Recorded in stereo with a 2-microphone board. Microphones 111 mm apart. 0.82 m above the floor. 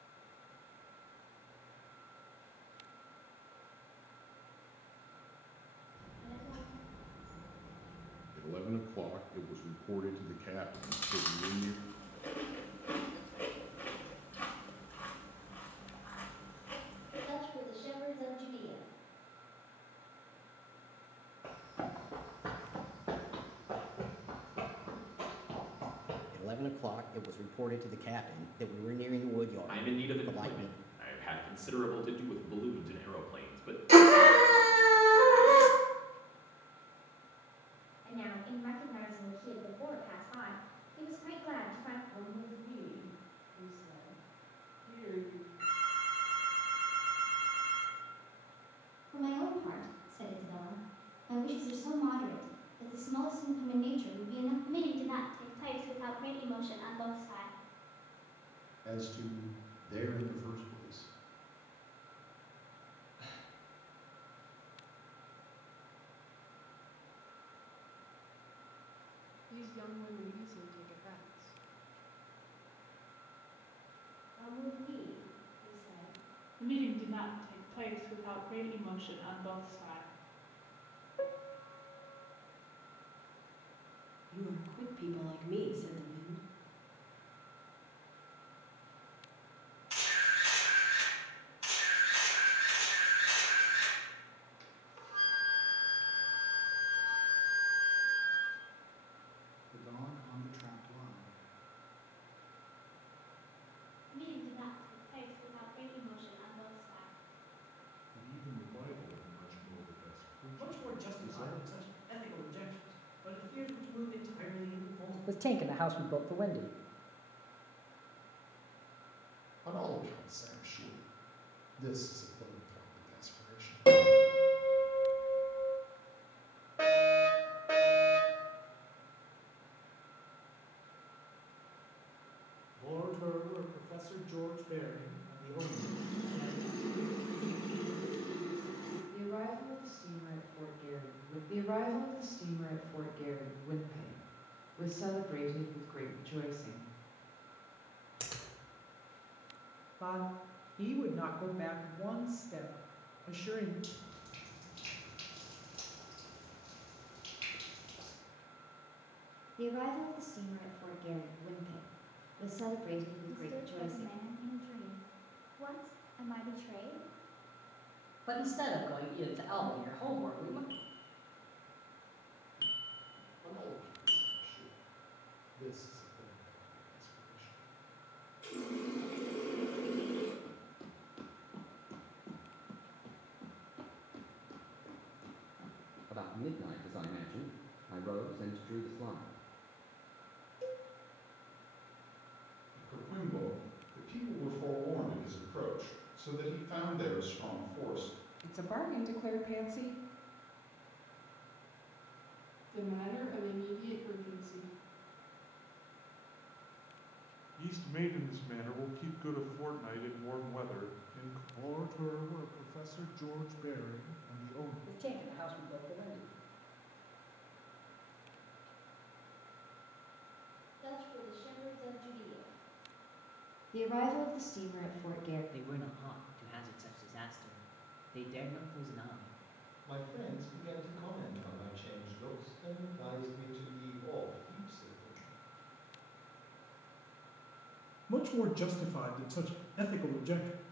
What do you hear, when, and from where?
6.0 s a child speaking: 60° right (ahead or behind), 2.5 m; by 8.2 s 35° right (ahead or behind), 1.6 m
8.3 s a man speaking: 20° right (ahead or behind), 0.5 m
10.7 s chewing: 15° left (ahead or behind), 0.6 m
17.2 s a woman speaking: 85° right, 3.5 m
21.4 s running footsteps: 20° right (ahead or behind), 2.5 m; by 26.2 s 70° right (ahead or behind), 3.5 m
26.3 s a man speaking: 20° right (ahead or behind), 0.5 m
29.7 s a man speaking: 5° left (ahead or behind), 1.5 m
33.9 s a scream: 65° right (ahead or behind), 1.7 m
38.0 s a woman speaking: 10° left (ahead or behind), 1.5 m
42.1 s a woman speaking: 80° right, 2.5 m
45.6 s a phone ringing: 75° right (ahead or behind), 3.5 m
49.1 s a woman speaking: 55° right (ahead or behind), 2.5 m
54.7 s a woman speaking: 30° right (ahead or behind), 2.5 m
58.9 s a man speaking: 35° right (ahead or behind), 1.4 m
63.2 s breathing: 50° right (ahead or behind), 2.0 m
69.5 s a woman speaking: 30° right (ahead or behind), 0.9 m
74.4 s a woman speaking: 85° right, 3.5 m
76.6 s a woman speaking: 60° right (ahead or behind), 1.7 m
81.2 s a piano: 45° left (ahead or behind), 0.7 m
84.3 s a woman speaking: 60° right (ahead or behind), 1.3 m
89.9 s a camera shutter: 65° right (ahead or behind), 3.5 m
94.6 s a flute: 65° right (ahead or behind), 1.0 m
99.7 s a man speaking: 65° right (ahead or behind), 1.4 m
104.1 s a woman speaking: 80° right, 3 m
108.1 s a man speaking: 30° right (ahead or behind), 1.6 m
110.6 s a man speaking: 35° right (ahead or behind), 3 m
115.3 s a man speaking: 25° right (ahead or behind), 0.6 m
119.7 s a man speaking: 30° right (ahead or behind), 1.3 m
123.9 s a piano: 45° left (ahead or behind), 0.8 m
126.8 s a fire alarm: 20° right (ahead or behind), 2.5 m
132.8 s a man speaking: 65° right (ahead or behind), 1.9 m
135.6 s a running tap: 40° left (ahead or behind), 0.9 m
139.1 s a woman speaking: 15° right (ahead or behind), 2.5 m
141.5 s a woman speaking: 15° right (ahead or behind), 2.5 m
148.2 s a finger snap: 45° right (ahead or behind), 1.0 m
150.0 s a woman speaking: centre (ahead or behind), 0.9 m
153.8 s dripping: 50° right (ahead or behind), 3.5 m
159.6 s a woman speaking: 65° right (ahead or behind), 0.8 m
163.3 s a woman speaking: 20° right (ahead or behind), 0.9 m
168.3 s a man speaking: 25° right (ahead or behind), 1.7 m
170.7 s a bell: 30° right (ahead or behind), 0.5 m
173.4 s a man speaking: 70° right (ahead or behind), 2.5 m
178.4 s a running tap: 20° left (ahead or behind), 1.1 m
180.4 s footsteps: 5° left (ahead or behind), 1.5 m; by 186.0 s 50° right (ahead or behind), 2.5 m
186.1 s a man speaking: 35° right (ahead or behind), 0.6 m
190.6 s a cowbell: 50° right (ahead or behind), 1.2 m
192.8 s a man speaking: 70° right (ahead or behind), 3.5 m
198.4 s a woman speaking: 25° left (ahead or behind), 1.0 m
202.7 s a woman speaking: 55° right (ahead or behind), 2 m
207.6 s a man speaking: 25° left (ahead or behind), 0.8 m
211.6 s a man speaking: 35° left (ahead or behind), 0.7 m
214.9 s a man speaking: 50° right (ahead or behind), 1.4 m
220.8 s a woman speaking: 60° right (ahead or behind), 2 m
223.7 s a woman speaking: 65° left (ahead or behind), 0.9 m
225.5 s a man speaking: centre (ahead or behind), 0.7 m
229.8 s a man speaking: 65° right (ahead or behind), 3 m
235.2 s tapping: 45° right (ahead or behind), 2 m
238.1 s a man speaking: 40° left (ahead or behind), 0.7 m